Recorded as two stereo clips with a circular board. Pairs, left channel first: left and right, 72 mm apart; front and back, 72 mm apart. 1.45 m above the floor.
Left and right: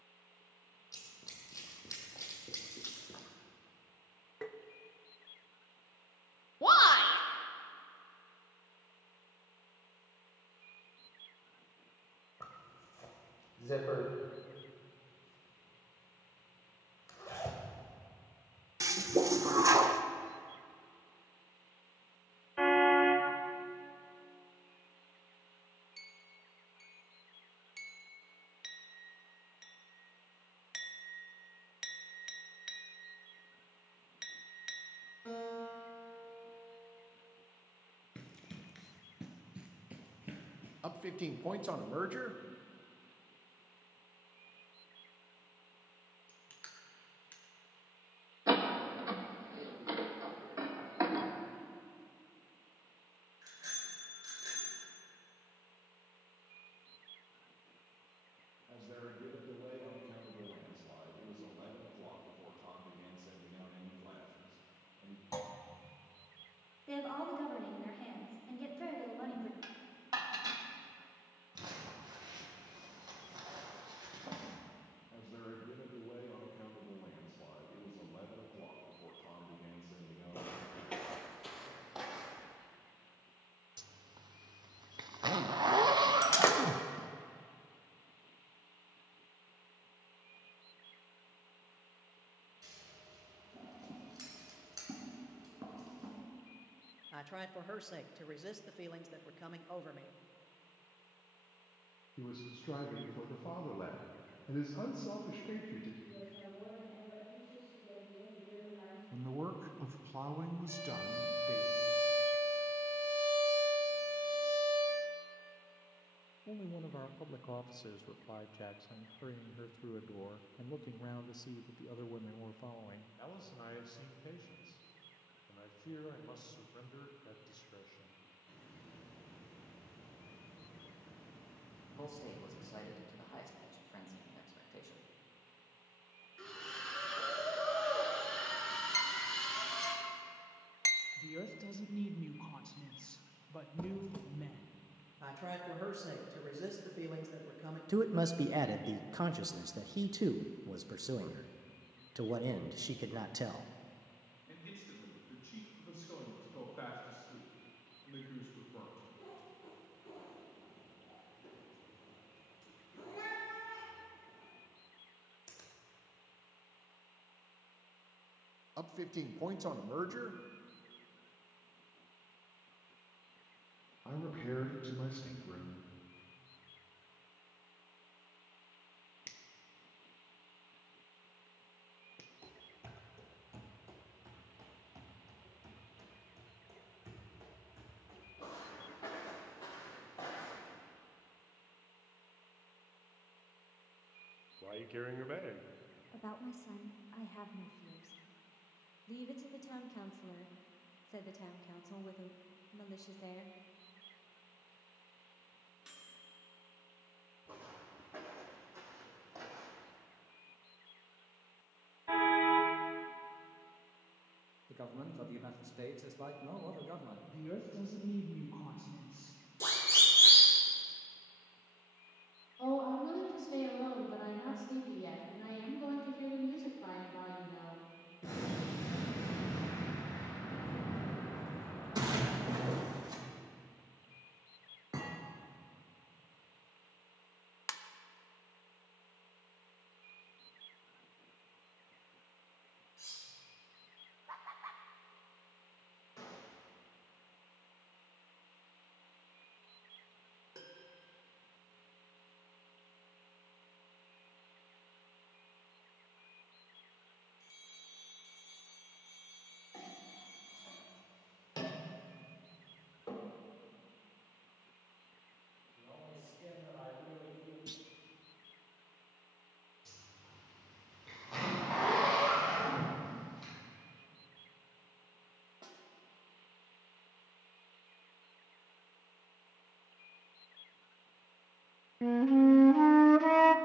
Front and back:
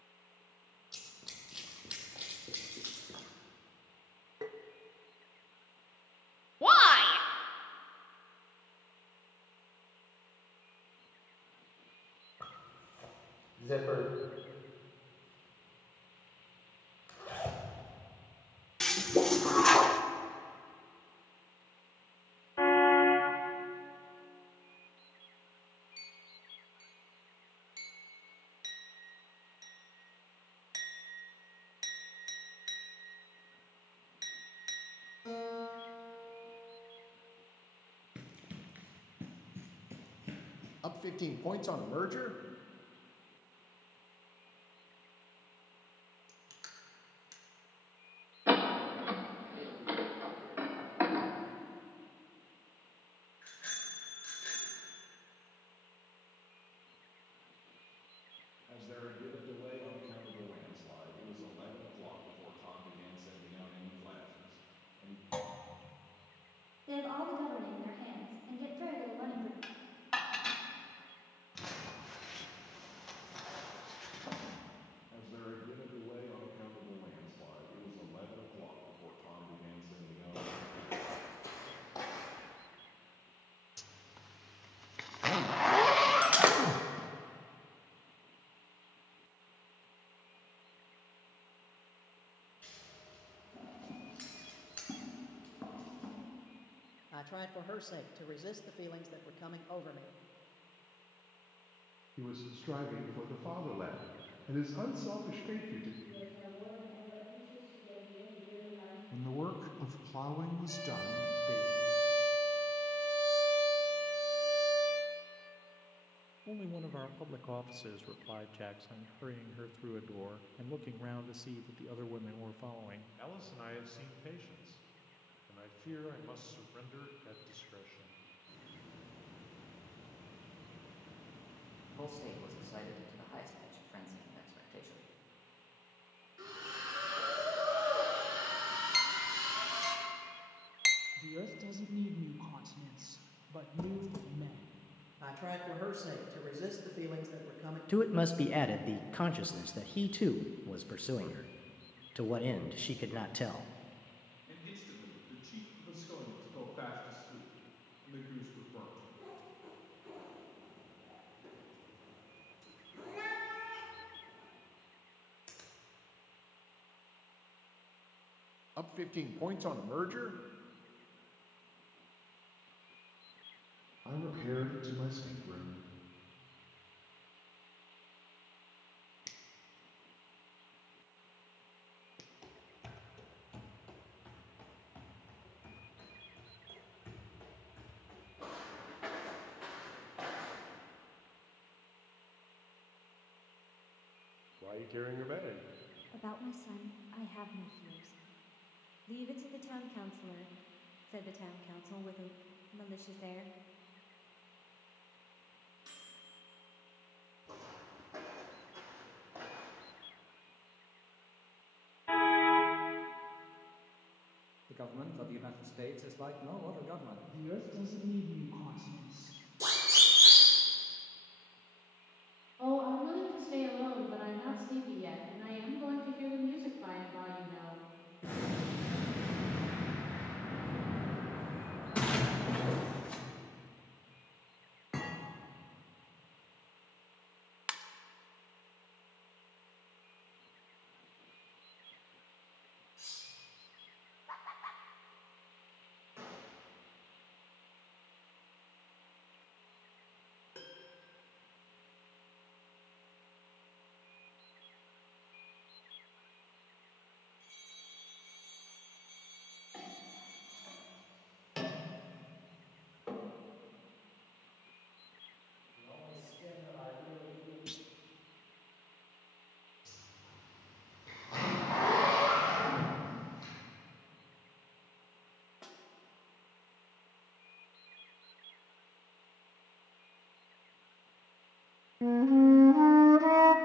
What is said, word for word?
Why? Zipper. Up fifteen points on a merger? As there had been a delay on account of the landslide, it was eleven o'clock before Khan began sending out any flashes. And he... They have all the governing in their hands and get very little money for... As there had been a delay on account of the landslide, it was eleven o'clock before Khan began sending out any flashes. I tried for her sake to resist the feelings that were coming over me. He was striving for the fatherland, and his unselfish patriotism. Yes, we are more than ever anxious to get again here in life. When the work of plowing was done, they... Only one of our public officers, replied Jackson, hurrying her through a door and looking round to see that the other women were following. Alice and I have seen patients, and I fear I must surrender at discretion. The whole state was excited to the highest pitch of frenzy and expectation. The Earth doesn't need new continents, but new men. I tried for her sake to resist the feelings that were coming. To it must be added the consciousness that he, too, was pursuing her. To what end, she could not tell. And instantly, the chief Vasconians fell fast asleep, and the goose was burnt. Up fifteen points on a merger? I repaired to my stateroom. Why are you carrying your bag? About my son, I have no fears. Leave it to the town councilor, said the town council with a malicious air. The government of the United States is like no other government. The Earth doesn't need new continents. Oh, I'm willing to stay alone, but I'm not sleepy yet, and I am going to hear the music by and by, you know. Skin that I really feel.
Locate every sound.
0.9 s running footsteps: 85° left, 2.5 m; by 3.3 s 135° left, 3 m
4.4 s tapping: 170° left, 0.9 m
6.6 s a shout: 70° left, 1.0 m
12.4 s a zipper: 55° left, 2 m
18.8 s a toilet flushing: 80° right, 0.6 m
22.6 s a car horn: 5° left, 2 m
26.0 s a clink: 175° left, 1.5 m
28.6 s a clink: 175° right, 0.9 m
35.2 s a guitar: 20° left, 3.5 m
38.1 s running footsteps: 130° left, 1.4 m; by 40.7 s 145° right, 2.5 m
40.8 s a man speaking: 20° right, 0.9 m
46.3 s crushing: 155° left, 1.5 m
48.5 s a door slam: 125° right, 1.3 m
53.4 s a bicycle bell: 65° right, 5 m
58.7 s a man speaking: 90° right, 2.5 m
65.3 s a clunk: 65° left, 1.2 m
66.9 s a woman speaking: 165° left, 3.5 m
69.6 s dishes clattering: 80° right, 1.3 m
71.5 s crumpling: 90° right, 1.8 m
75.1 s a man speaking: 40° left, 1.6 m
80.3 s footsteps: 70° left, 1.7 m; by 82.5 s 15° right, 3.5 m
83.8 s a zipper: 90° right, 0.6 m
86.2 s breaking glass: 120° left, 1.2 m
92.6 s scissors: 70° right, 3.5 m
97.1 s a man speaking: 5° right, 0.8 m
102.2 s a man speaking: 105° left, 1.2 m
106.0 s a woman speaking: 10° left, 5.5 m
109.1 s a woman speaking: 40° right, 1.1 m
110.7 s a violin: 45° right, 4 m
116.5 s a man speaking: 95° left, 0.6 m
123.2 s a man speaking: 75° left, 1.2 m
128.5 s a hiss: 15° left, 6.5 m
131.9 s a man speaking: 50° left, 2 m
136.4 s a splash: 170° left, 3 m
138.9 s a clink: 90° left, 0.7 m
141.2 s a woman speaking: 165° left, 0.9 m
143.8 s a squeak: 25° left, 0.9 m
145.2 s a man speaking: 135° right, 1.6 m
147.9 s a man speaking: 70° right, 0.6 m
154.5 s a man speaking: 35° left, 2 m
159.2 s a cat meowing: 90° left, 6.5 m
165.5 s a finger snap: 70° left, 2.5 m
168.8 s a man speaking: 120° right, 0.7 m
174.1 s a man speaking: 155° left, 1.3 m
179.3 s a finger snap: 30° left, 1.0 m
182.4 s running footsteps: 105° right, 1.6 m; by 188.2 s 55° right, 5.5 m
188.4 s footsteps: 90° left, 5.5 m; by 190.8 s 105° left, 4.5 m
194.6 s a man speaking: 165° right, 0.9 m
196.1 s a woman speaking: 45° left, 1.2 m
199.1 s a woman speaking: 55° left, 1.2 m
205.9 s a microwave: 170° right, 3 m
207.5 s footsteps: 155° right, 3.5 m; by 210.0 s 115° right, 3 m
212.1 s a car horn: 55° right, 4 m
214.7 s a man speaking: 130° right, 1.1 m
217.3 s a woman speaking: 150° left, 1.4 m
219.6 s a siren: 140° left, 3.5 m
222.6 s a woman speaking: 115° left, 5 m
228.2 s an explosion: 55° left, 4 m
231.9 s a splash: 70° right, 1.9 m
234.9 s a thud: 90° right, 2.5 m
237.7 s a ringtone: 110° left, 0.6 m
243.0 s cutlery clinking: 45° left, 6 m
244.3 s laughter: 45° right, 0.7 m
246.2 s a gunshot: 125° left, 1.7 m
250.6 s a piano: 60° right, 1.6 m
257.4 s a bell: 55° left, 3 m
259.7 s a clink: 85° left, 2.5 m
265.8 s a man speaking: 30° right, 7.5 m
267.7 s a clunk: 100° right, 0.7 m
269.9 s a zipper: 5° left, 7 m
275.6 s a snare drum: 95° right, 2 m
282.0 s a flute: straight behind, 0.5 m